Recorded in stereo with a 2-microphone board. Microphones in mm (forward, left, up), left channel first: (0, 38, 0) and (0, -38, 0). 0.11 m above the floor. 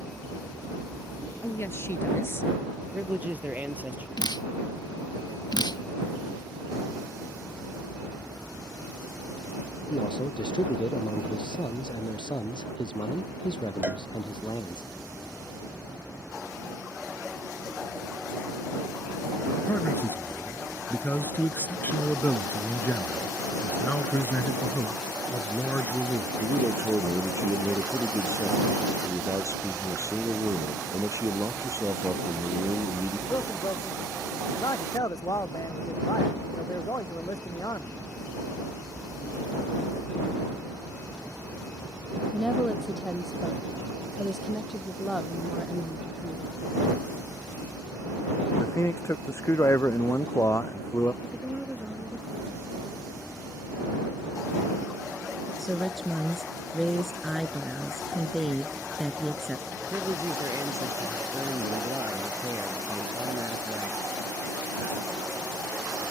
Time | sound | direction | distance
1.4 | a woman speaking | 35° left (ahead or behind) | ?
2.8 | a man speaking | 25° right (ahead or behind) | ?
4.2 | dripping | 65° left (ahead or behind) | ?
9.9 | a man speaking | 85° left | ?
13.8 | a cowbell | 25° right (ahead or behind) | ?
19.7 | a man speaking | 25° left (ahead or behind) | ?
26.4 | a man speaking | 40° right (ahead or behind) | ?
33.3 | a man speaking | 55° left (ahead or behind) | ?
42.3 | a woman speaking | centre (ahead or behind) | ?
48.6 | a man speaking | 40° left (ahead or behind) | ?
51.2 | a woman speaking | 25° right (ahead or behind) | ?
55.6 | a woman speaking | 5° left (ahead or behind) | ?
59.8 | a man speaking | 45° right (ahead or behind) | ?